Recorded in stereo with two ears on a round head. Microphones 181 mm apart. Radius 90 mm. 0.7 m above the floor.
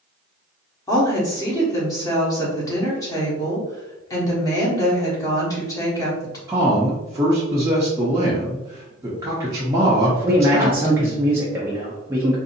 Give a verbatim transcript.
All had seated themselves at the dinner table, and Amanda had gone to take out the tongs. Tom first possessed the lamp, but Kakechama... We may have some piece of music that we know. We can...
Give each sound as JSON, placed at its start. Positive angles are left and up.
{"t": 0.9, "sound": "a woman speaking", "side_deg": 15, "distance_m": 1.3}
{"t": 6.5, "sound": "a man speaking", "side_deg": -20, "distance_m": 0.7}
{"t": 10.1, "sound": "a man speaking", "side_deg": -15, "distance_m": 0.7}